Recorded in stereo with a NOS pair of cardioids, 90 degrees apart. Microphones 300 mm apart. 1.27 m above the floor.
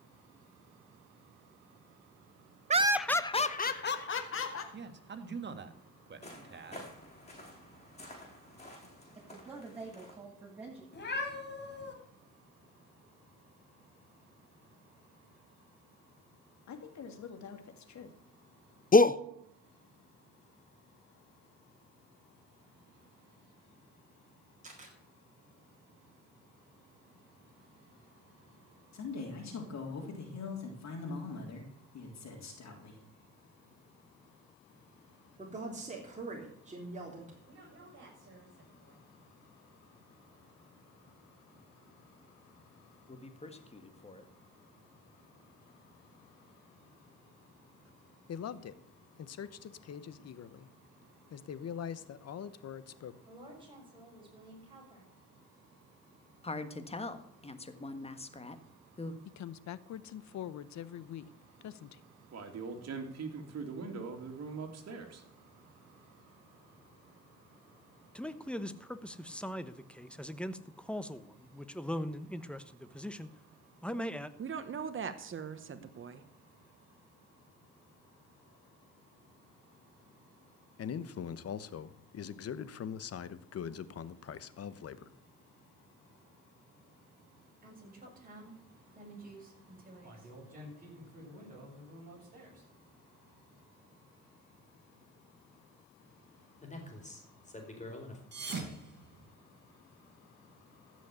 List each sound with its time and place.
2.7 s laughter: 25° right, 0.8 m; by 4.6 s 45° left, 2.5 m
4.7 s a man speaking: 35° right, 1.8 m
6.2 s footsteps: 20° left, 4.5 m
9.2 s a woman speaking: 15° right, 9.5 m
10.9 s a cat meowing: 35° left, 3 m
16.7 s a woman speaking: 65° left, 2.5 m
18.9 s a shout: 30° left, 0.6 m
24.6 s a camera shutter: 25° right, 5 m
28.9 s a man speaking: 60° left, 3.5 m
35.4 s a woman speaking: 25° right, 3.5 m
37.5 s a woman speaking: 40° right, 7 m
43.1 s a man speaking: 20° left, 2 m
48.3 s a man speaking: 55° left, 1.1 m
53.2 s a woman speaking: 15° right, 6 m
56.4 s a woman speaking: 20° left, 1.5 m
59.2 s a woman speaking: 65° left, 0.8 m
62.3 s a man speaking: 60° right, 3 m
68.2 s a man speaking: 5° left, 1.1 m
74.4 s a woman speaking: 40° right, 1.2 m
80.8 s a man speaking: 50° left, 1.0 m
87.6 s a woman speaking: 30° right, 7 m
90.0 s a man speaking: 30° right, 10 m
96.6 s a man speaking: 25° left, 4.5 m
98.3 s a thud: 35° right, 3.5 m